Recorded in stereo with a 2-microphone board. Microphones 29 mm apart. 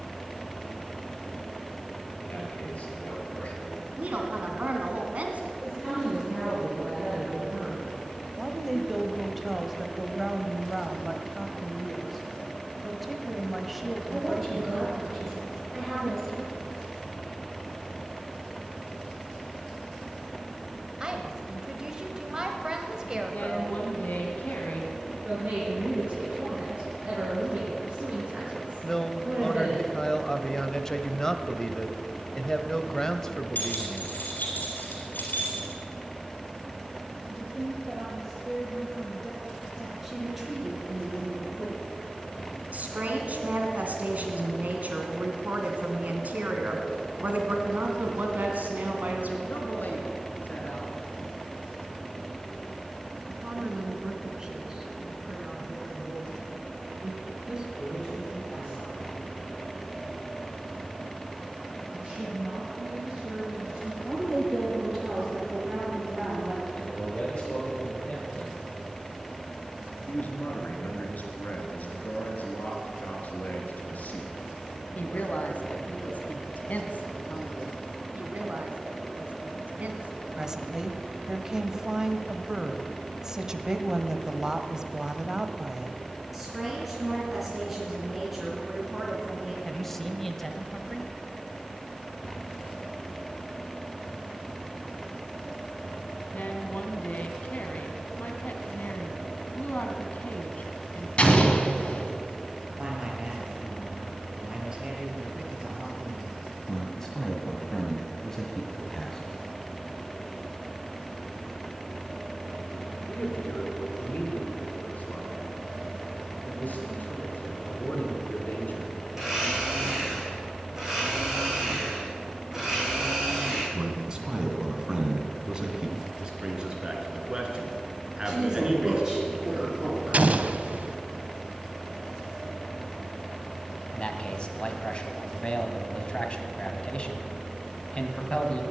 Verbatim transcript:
We don't want to burn the whole fence. This county is terrible, but I gotta get home. Why do they build hotels that go round and round like talking wheels? They'll take away my shield and break me down. I have no strength. I must introduce you to my friend the Scarecrow. And one day, Carrie, from making news to torment, ever moving or pursuing tactics. No, honored Mikhail Avianich, I do not believe it, and have no grounds for believing it. To think that I spared her from death, she retreated in the middle of the wood. Strange manifestations in nature were reported from the interior, where the not the what that snail bites are doubling. Harder than the brick of chips. This boy should not be observed. Why do they build hotels that go round and round like that? Well, let's go to the captain. He was muttering under his breath as the guards locked John's leg to the seat. He realized that he was intensely hungry. He realized that he was intensely. Presently, there came flying a bird, such a big one that the lot was blotted out by it. Strange manifestations in nature were reported from the... Have you seen the intent of Humphrey? Then one day, Carrie, my pet canary, flew out of the cage and... Find my bag. I must hand you the quick to Humphrey. Uh, it's fine, but friend, what's that keep the past? In that case, light pressure will prevail over the attraction of gravitation and propel the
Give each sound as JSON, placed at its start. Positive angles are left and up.
{"t": 2.2, "sound": "a man speaking", "side_deg": 50, "distance_m": 5.0}
{"t": 4.0, "sound": "a woman speaking", "side_deg": -45, "distance_m": 2.5}
{"t": 5.6, "sound": "a woman speaking", "side_deg": -10, "distance_m": 6.0}
{"t": 8.4, "sound": "a woman speaking", "side_deg": 0, "distance_m": 1.1}
{"t": 14.1, "sound": "a woman speaking", "side_deg": -10, "distance_m": 5.5}
{"t": 21.0, "sound": "a woman speaking", "side_deg": -25, "distance_m": 1.1}
{"t": 23.3, "sound": "a woman speaking", "side_deg": 55, "distance_m": 2.5}
{"t": 25.2, "sound": "a woman speaking", "side_deg": -35, "distance_m": 4.0}
{"t": 28.8, "sound": "a man speaking", "side_deg": 20, "distance_m": 0.9}
{"t": 33.5, "sound": "keys jangling", "side_deg": 75, "distance_m": 3.5}
{"t": 37.3, "sound": "a woman speaking", "side_deg": 5, "distance_m": 6.5}
{"t": 40.0, "sound": "a woman speaking", "side_deg": -5, "distance_m": 4.0}
{"t": 42.7, "sound": "a woman speaking", "side_deg": -60, "distance_m": 2.5}
{"t": 47.6, "sound": "a woman speaking", "side_deg": -60, "distance_m": 3.0}
{"t": 49.5, "sound": "a man speaking", "side_deg": 70, "distance_m": 3.0}
{"t": 53.3, "sound": "a woman speaking", "side_deg": -25, "distance_m": 3.0}
{"t": 57.8, "sound": "a man speaking", "side_deg": 25, "distance_m": 7.5}
{"t": 61.9, "sound": "a woman speaking", "side_deg": -35, "distance_m": 4.5}
{"t": 64.0, "sound": "a woman speaking", "side_deg": -15, "distance_m": 6.5}
{"t": 66.7, "sound": "a man speaking", "side_deg": 30, "distance_m": 6.5}
{"t": 70.1, "sound": "a man speaking", "side_deg": 55, "distance_m": 3.0}
{"t": 75.0, "sound": "a woman speaking", "side_deg": 55, "distance_m": 2.0}
{"t": 78.2, "sound": "a woman speaking", "side_deg": -55, "distance_m": 1.9}
{"t": 80.4, "sound": "a woman speaking", "side_deg": -20, "distance_m": 1.1}
{"t": 86.3, "sound": "a woman speaking", "side_deg": -5, "distance_m": 3.0}
{"t": 89.7, "sound": "a man speaking", "side_deg": 10, "distance_m": 1.0}
{"t": 96.3, "sound": "a woman speaking", "side_deg": 60, "distance_m": 1.7}
{"t": 101.2, "sound": "an explosion", "side_deg": 35, "distance_m": 2.0}
{"t": 102.8, "sound": "a man speaking", "side_deg": -20, "distance_m": 4.0}
{"t": 106.7, "sound": "a man speaking", "side_deg": 15, "distance_m": 1.5}
{"t": 113.1, "sound": "a man speaking", "side_deg": 55, "distance_m": 3.5}
{"t": 119.1, "sound": "a blender", "side_deg": -10, "distance_m": 6.5}
{"t": 123.7, "sound": "a man speaking", "side_deg": -25, "distance_m": 2.5}
{"t": 126.2, "sound": "a man speaking", "side_deg": -25, "distance_m": 3.0}
{"t": 128.2, "sound": "a woman speaking", "side_deg": -15, "distance_m": 7.0}
{"t": 130.1, "sound": "an explosion", "side_deg": -50, "distance_m": 0.7}
{"t": 133.9, "sound": "a man speaking", "side_deg": 35, "distance_m": 1.8}